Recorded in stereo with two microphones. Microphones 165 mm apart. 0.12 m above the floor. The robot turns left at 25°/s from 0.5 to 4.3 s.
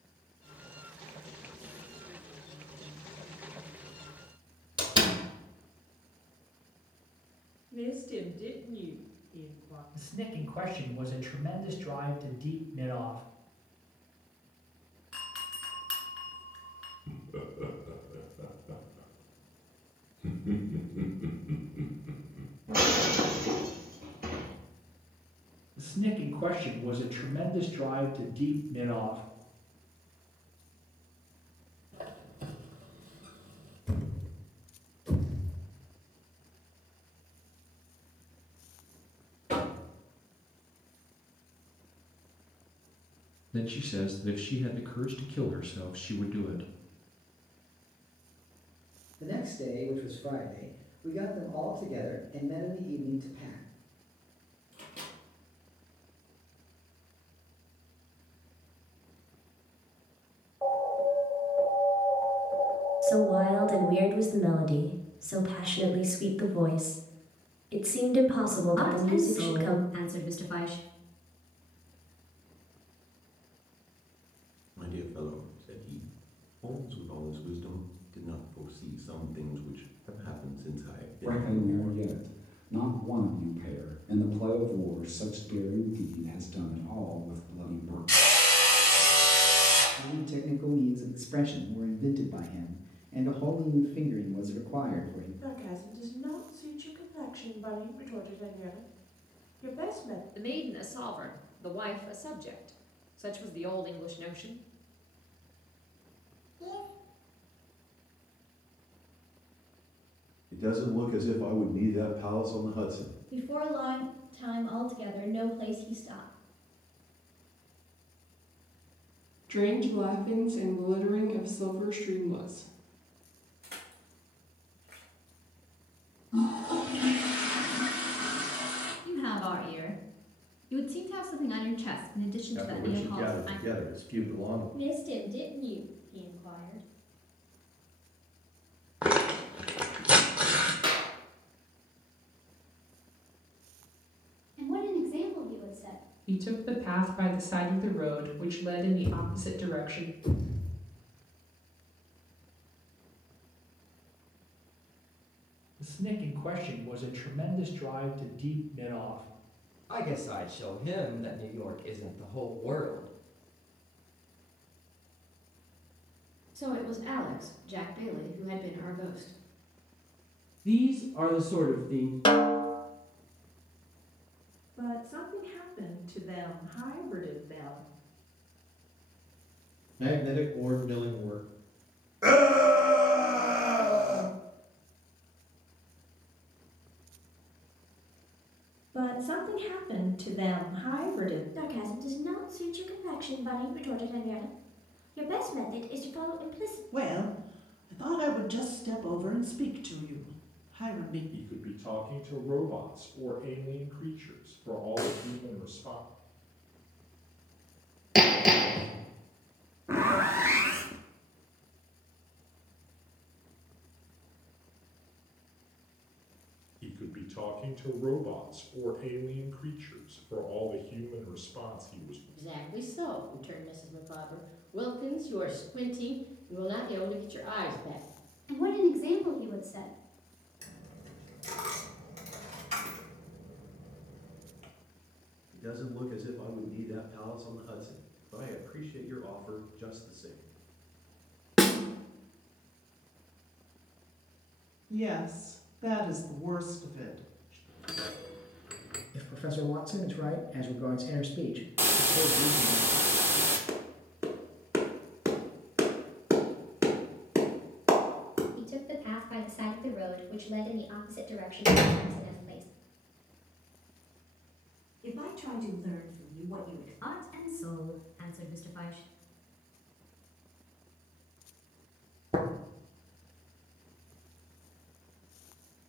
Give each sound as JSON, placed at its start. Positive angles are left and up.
{"t": 4.8, "sound": "a door slam", "side_deg": -30, "distance_m": 1.3}
{"t": 7.7, "sound": "a woman speaking", "side_deg": -10, "distance_m": 1.1}
{"t": 9.9, "sound": "a man speaking", "side_deg": -20, "distance_m": 1.5}
{"t": 15.1, "sound": "a doorbell", "side_deg": 5, "distance_m": 1.6}
{"t": 17.1, "sound": "laughter", "side_deg": -15, "distance_m": 1.7}
{"t": 22.7, "sound": "breaking glass", "side_deg": -70, "distance_m": 1.2}
{"t": 25.8, "sound": "a man speaking", "side_deg": -35, "distance_m": 1.2}
{"t": 31.9, "sound": "a squeak", "side_deg": -55, "distance_m": 0.7}
{"t": 33.9, "sound": "a thud", "side_deg": 0, "distance_m": 0.7}
{"t": 39.5, "sound": "knocking", "side_deg": -50, "distance_m": 1.8}
{"t": 43.5, "sound": "a man speaking", "side_deg": 5, "distance_m": 1.1}
{"t": 49.2, "sound": "a man speaking", "side_deg": -25, "distance_m": 1.6}
{"t": 54.7, "sound": "a microwave", "side_deg": -50, "distance_m": 1.4}
{"t": 60.6, "sound": "an alarm", "side_deg": -20, "distance_m": 2.5}
{"t": 63.0, "sound": "a woman speaking", "side_deg": -5, "distance_m": 1.3}
{"t": 68.8, "sound": "a woman speaking", "side_deg": 5, "distance_m": 1.7}
{"t": 74.8, "sound": "a man speaking", "side_deg": -10, "distance_m": 1.1}
{"t": 81.2, "sound": "a man speaking", "side_deg": -50, "distance_m": 2.5}
{"t": 88.1, "sound": "hammering", "side_deg": 15, "distance_m": 1.3}
{"t": 90.0, "sound": "a man speaking", "side_deg": -50, "distance_m": 1.7}
{"t": 95.4, "sound": "a woman speaking", "side_deg": 20, "distance_m": 1.1}
{"t": 100.3, "sound": "a woman speaking", "side_deg": -20, "distance_m": 1.1}
{"t": 106.6, "sound": "a child speaking", "side_deg": -25, "distance_m": 0.8}
{"t": 110.5, "sound": "a man speaking", "side_deg": -25, "distance_m": 2.5}
{"t": 113.3, "sound": "a woman speaking", "side_deg": -35, "distance_m": 1.6}
{"t": 119.5, "sound": "a woman speaking", "side_deg": -35, "distance_m": 1.3}
{"t": 123.6, "sound": "crushing", "side_deg": -75, "distance_m": 1.4}
{"t": 126.3, "sound": "a toilet flushing", "side_deg": -10, "distance_m": 1.3}
{"t": 129.1, "sound": "a woman speaking", "side_deg": 15, "distance_m": 1.1}
{"t": 132.6, "sound": "a man speaking", "side_deg": -15, "distance_m": 1.6}
{"t": 134.7, "sound": "a woman speaking", "side_deg": -40, "distance_m": 1.6}
{"t": 139.0, "sound": "tearing paper", "side_deg": -10, "distance_m": 0.7}
{"t": 140.8, "sound": "a clap", "side_deg": -25, "distance_m": 1.1}
{"t": 144.6, "sound": "a woman speaking", "side_deg": -50, "distance_m": 2.5}
{"t": 146.3, "sound": "a woman speaking", "side_deg": -20, "distance_m": 1.8}
{"t": 149.0, "sound": "a thud", "side_deg": 30, "distance_m": 0.6}
{"t": 155.8, "sound": "a man speaking", "side_deg": -35, "distance_m": 1.6}
{"t": 159.9, "sound": "a woman speaking", "side_deg": 30, "distance_m": 1.2}
{"t": 166.6, "sound": "a woman speaking", "side_deg": -40, "distance_m": 1.9}
{"t": 170.7, "sound": "a man speaking", "side_deg": -5, "distance_m": 1.9}
{"t": 172.2, "sound": "a snare drum", "side_deg": 30, "distance_m": 0.6}
{"t": 174.8, "sound": "a woman speaking", "side_deg": -20, "distance_m": 1.5}
{"t": 180.0, "sound": "a man speaking", "side_deg": -40, "distance_m": 2.0}
{"t": 182.2, "sound": "a shout", "side_deg": -20, "distance_m": 1.8}
{"t": 188.9, "sound": "a woman speaking", "side_deg": -35, "distance_m": 1.5}
{"t": 191.6, "sound": "a woman speaking", "side_deg": -20, "distance_m": 1.3}
{"t": 196.9, "sound": "a woman speaking", "side_deg": -30, "distance_m": 1.3}
{"t": 201.3, "sound": "a man speaking", "side_deg": -15, "distance_m": 1.8}
{"t": 205.0, "sound": "a snare drum", "side_deg": 20, "distance_m": 0.6}
{"t": 208.2, "sound": "hammering", "side_deg": 0, "distance_m": 1.0}
{"t": 209.9, "sound": "a zipper", "side_deg": -15, "distance_m": 0.6}
{"t": 216.8, "sound": "a man speaking", "side_deg": 0, "distance_m": 1.1}
{"t": 222.3, "sound": "a woman speaking", "side_deg": -30, "distance_m": 1.4}
{"t": 228.5, "sound": "a woman speaking", "side_deg": 20, "distance_m": 1.2}
{"t": 230.6, "sound": "a dropped coin", "side_deg": -40, "distance_m": 1.6}
{"t": 235.5, "sound": "a man speaking", "side_deg": -10, "distance_m": 1.4}
{"t": 241.6, "sound": "a snare drum", "side_deg": 0, "distance_m": 0.5}
{"t": 244.9, "sound": "a woman speaking", "side_deg": -45, "distance_m": 1.5}
{"t": 247.7, "sound": "a bell", "side_deg": -5, "distance_m": 0.6}
{"t": 249.1, "sound": "a man speaking", "side_deg": 5, "distance_m": 1.5}
{"t": 251.8, "sound": "a hiss", "side_deg": -15, "distance_m": 0.6}
{"t": 253.7, "sound": "a clap", "side_deg": -15, "distance_m": 1.0}
{"t": 258.6, "sound": "a woman speaking", "side_deg": -45, "distance_m": 2.0}
{"t": 261.6, "sound": "a door slam", "side_deg": -50, "distance_m": 2.5}
{"t": 265.0, "sound": "a woman speaking", "side_deg": -35, "distance_m": 1.9}
{"t": 267.0, "sound": "a woman speaking", "side_deg": 15, "distance_m": 1.4}
{"t": 272.3, "sound": "tapping", "side_deg": -35, "distance_m": 0.9}